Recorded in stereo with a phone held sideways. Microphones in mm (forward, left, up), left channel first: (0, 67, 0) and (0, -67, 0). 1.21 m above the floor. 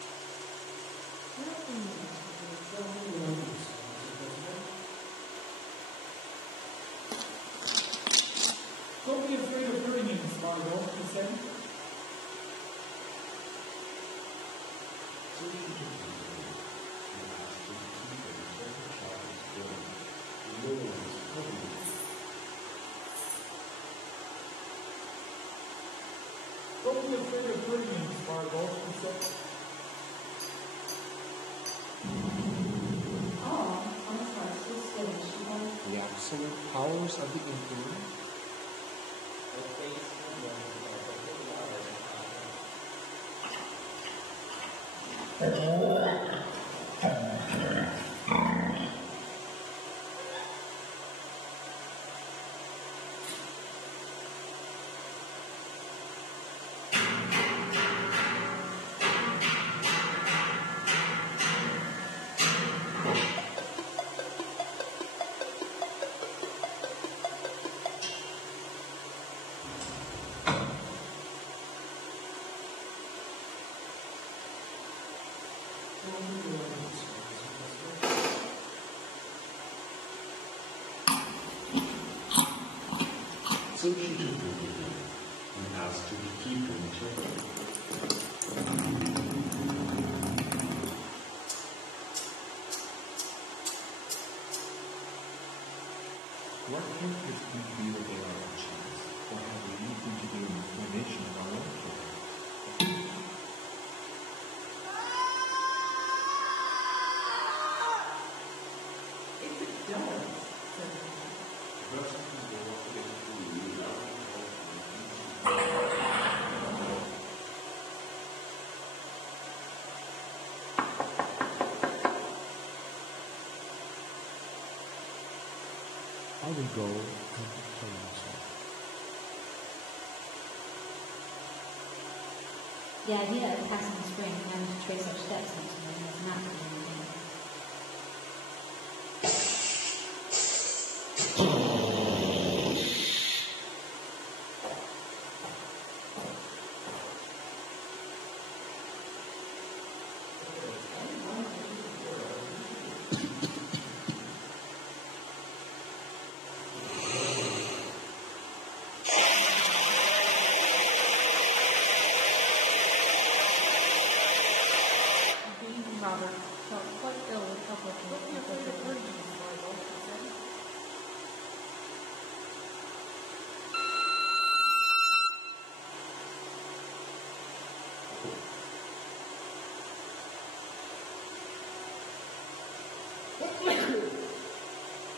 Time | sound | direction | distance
1.4 | a woman speaking | 35° left (ahead or behind) | 1.6 m
2.7 | a man speaking | 25° left (ahead or behind) | 2.5 m
7.1 | a rattle | 30° right (ahead or behind) | 0.5 m
9.1 | a man speaking | 65° right (ahead or behind) | 2.0 m
15.3 | a man speaking | 85° left | 3.5 m
21.8 | keys jangling | 50° left (ahead or behind) | 1.2 m
26.8 | a man speaking | 35° left (ahead or behind) | 3.5 m
29.2 | a clink | 60° right (ahead or behind) | 1.2 m
32.0 | breathing | 15° right (ahead or behind) | 7 m
33.4 | a woman speaking | 30° left (ahead or behind) | 4 m
35.8 | a man speaking | 45° right (ahead or behind) | 0.9 m
39.5 | a man speaking | 65° right (ahead or behind) | 6.5 m
43.4 | chewing | 75° right (ahead or behind) | 1.1 m
50.2 | a giggle | 10° right (ahead or behind) | 4 m
53.2 | a camera shutter | 15° left (ahead or behind) | 3 m
56.9 | hammering | 80° right | 6 m
63.4 | a ringtone | 35° left (ahead or behind) | 0.8 m
68.0 | a bell | 35° right (ahead or behind) | 1.1 m
69.6 | a sliding door | 10° right (ahead or behind) | 3 m
76.0 | a man speaking | 85° right | 6 m
78.0 | a gunshot | 10° left (ahead or behind) | 1.5 m
81.1 | chewing | 40° left (ahead or behind) | 0.9 m
83.8 | a man speaking | 15° right (ahead or behind) | 3 m
87.2 | dripping | 35° right (ahead or behind) | 0.8 m
91.5 | ticking | 85° left | 4 m
96.7 | a man speaking | 75° right (ahead or behind) | 1.5 m
102.8 | dishes clattering | 55° left (ahead or behind) | 1.4 m
104.8 | a shout | 30° right (ahead or behind) | 1.5 m
109.4 | a woman speaking | 20° right (ahead or behind) | 4 m
111.8 | a man speaking | 85° left | 3 m
115.4 | a splash | 40° right (ahead or behind) | 6 m
120.8 | knocking | 10° left (ahead or behind) | 1.2 m
126.4 | a man speaking | 35° right (ahead or behind) | 0.7 m
133.1 | a woman speaking | 50° left (ahead or behind) | 1.9 m
139.2 | breaking glass | 75° left (ahead or behind) | 4 m
141.4 | a drill | 55° right (ahead or behind) | 1.6 m
144.6 | footsteps | 35° right (ahead or behind) | 6 m
150.4 | a woman speaking | 45° right (ahead or behind) | 5.5 m
153.1 | a cough | 35° right (ahead or behind) | 0.9 m
156.8 | snoring | 65° left (ahead or behind) | 1.4 m
159.1 | a scream | 65° left (ahead or behind) | 0.9 m
165.4 | a woman speaking | 35° right (ahead or behind) | 1.3 m
168.1 | a man speaking | 10° right (ahead or behind) | 2 m
173.7 | a violin | 5° right (ahead or behind) | 0.6 m
178.1 | a squeak | 5° left (ahead or behind) | 4 m
183.4 | a sneeze | 50° left (ahead or behind) | 1.7 m